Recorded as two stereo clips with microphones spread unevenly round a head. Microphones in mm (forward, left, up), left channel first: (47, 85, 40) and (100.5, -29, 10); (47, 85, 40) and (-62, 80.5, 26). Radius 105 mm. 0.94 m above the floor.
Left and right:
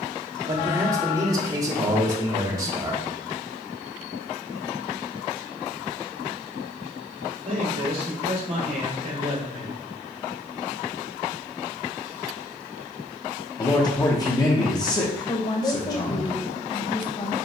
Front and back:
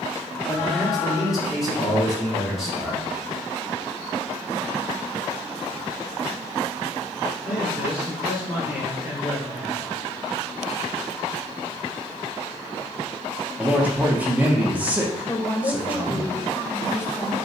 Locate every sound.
0.5 s a man speaking: 95° right, 1.1 m
7.5 s a man speaking: 85° right, 2 m
13.6 s a man speaking: 160° left, 0.7 m
15.3 s a woman speaking: 65° left, 0.8 m